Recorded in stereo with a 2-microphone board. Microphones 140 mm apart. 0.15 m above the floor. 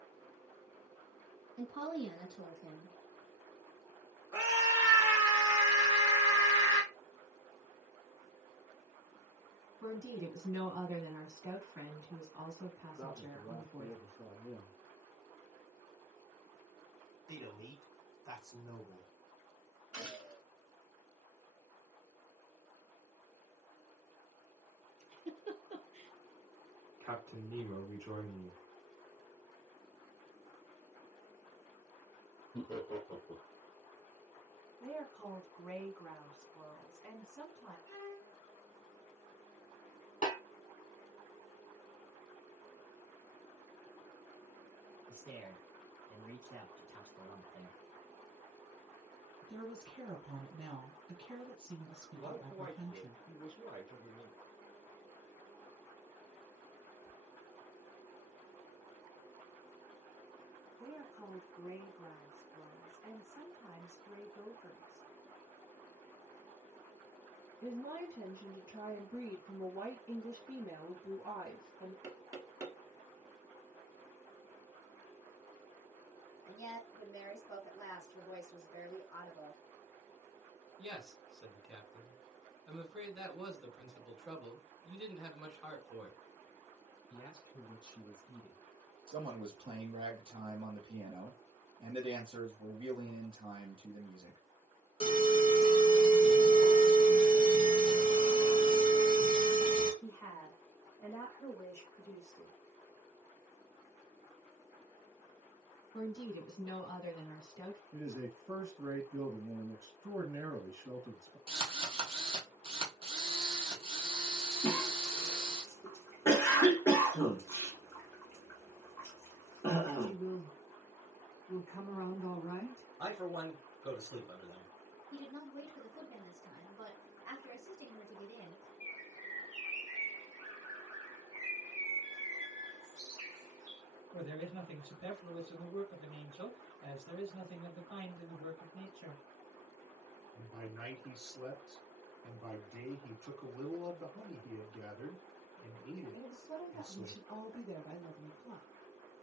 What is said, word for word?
And Pollyanna told him, for indeed it was no other than our scout friend who was also a passenger on board. Italy, that's noble. Captain Nemo, we join you. They are called gray ground squirrels, and sometimes... He stared, and reached out to touch the lump there. There was care upon it now, a care that seemed to speak of apprehension. He was right, I mean. They are called gray ground squirrels, and sometimes gray gophers. It is my intention to try and breed from a white English female with blue eyes, and... And yet, when Mary spoke at last, her voice was barely audible. Yes, said the captain. I'm afraid that was the principal trouble. You didn't have much heart for it. He asked her what she was eating. Someone was playing ragtime on the piano, and the dancers were wheeling in time to the music. He had, and at her wish, produced it. For indeed it was no other than our scout. It is a first-rate building and an extraordinarily sheltered spot. Will, will come around all right? I, for one, go to sleep under them. He did not wait for the footman this time, but after assisting her to get in, for there is nothing superfluous in the work of an angel, as there is nothing of the kind in the work of nature. And by night he slept, and by day he took a little of the honey he had gathered, and ate it. And it was settled that we should all be there by eleven o'clock.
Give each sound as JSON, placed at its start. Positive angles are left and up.
{"t": 1.6, "sound": "a woman speaking", "side_deg": -30, "distance_m": 1.6}
{"t": 4.3, "sound": "a scream", "side_deg": -20, "distance_m": 2.0}
{"t": 9.8, "sound": "a woman speaking", "side_deg": -20, "distance_m": 1.3}
{"t": 12.9, "sound": "a woman speaking", "side_deg": -20, "distance_m": 1.6}
{"t": 17.3, "sound": "a man speaking", "side_deg": -25, "distance_m": 1.1}
{"t": 19.9, "sound": "a gunshot", "side_deg": -10, "distance_m": 1.7}
{"t": 25.0, "sound": "a giggle", "side_deg": -55, "distance_m": 0.7}
{"t": 27.0, "sound": "a man speaking", "side_deg": -25, "distance_m": 1.2}
{"t": 32.5, "sound": "laughter", "side_deg": 25, "distance_m": 1.7}
{"t": 34.8, "sound": "a woman speaking", "side_deg": 5, "distance_m": 1.5}
{"t": 37.9, "sound": "a violin", "side_deg": 20, "distance_m": 0.7}
{"t": 40.2, "sound": "a snare drum", "side_deg": 60, "distance_m": 1.3}
{"t": 45.1, "sound": "a man speaking", "side_deg": 10, "distance_m": 1.2}
{"t": 49.4, "sound": "a woman speaking", "side_deg": -35, "distance_m": 1.9}
{"t": 52.2, "sound": "a man speaking", "side_deg": 40, "distance_m": 1.4}
{"t": 57.0, "sound": "whispering", "side_deg": 5, "distance_m": 1.0}
{"t": 60.8, "sound": "a woman speaking", "side_deg": -20, "distance_m": 1.2}
{"t": 67.6, "sound": "a woman speaking", "side_deg": -25, "distance_m": 1.6}
{"t": 72.0, "sound": "knocking", "side_deg": -20, "distance_m": 1.2}
{"t": 76.5, "sound": "a woman speaking", "side_deg": 25, "distance_m": 1.3}
{"t": 80.8, "sound": "a man speaking", "side_deg": 5, "distance_m": 1.2}
{"t": 87.1, "sound": "a man speaking", "side_deg": 35, "distance_m": 1.4}
{"t": 89.1, "sound": "a man speaking", "side_deg": -35, "distance_m": 1.4}
{"t": 95.0, "sound": "an alarm", "side_deg": 45, "distance_m": 1.1}
{"t": 100.0, "sound": "a woman speaking", "side_deg": 20, "distance_m": 1.5}
{"t": 105.9, "sound": "a woman speaking", "side_deg": 30, "distance_m": 1.4}
{"t": 107.9, "sound": "a man speaking", "side_deg": -25, "distance_m": 1.2}
{"t": 111.5, "sound": "a drill", "side_deg": -40, "distance_m": 0.9}
{"t": 114.6, "sound": "a cough", "side_deg": 20, "distance_m": 1.2}
{"t": 120.0, "sound": "a woman speaking", "side_deg": 20, "distance_m": 1.2}
{"t": 123.0, "sound": "a man speaking", "side_deg": -20, "distance_m": 1.8}
{"t": 125.1, "sound": "a woman speaking", "side_deg": -20, "distance_m": 1.3}
{"t": 128.8, "sound": "a bird", "side_deg": -20, "distance_m": 1.8}
{"t": 134.1, "sound": "a man speaking", "side_deg": -25, "distance_m": 1.9}
{"t": 140.3, "sound": "a man speaking", "side_deg": -10, "distance_m": 1.6}
{"t": 146.1, "sound": "a woman speaking", "side_deg": 20, "distance_m": 1.3}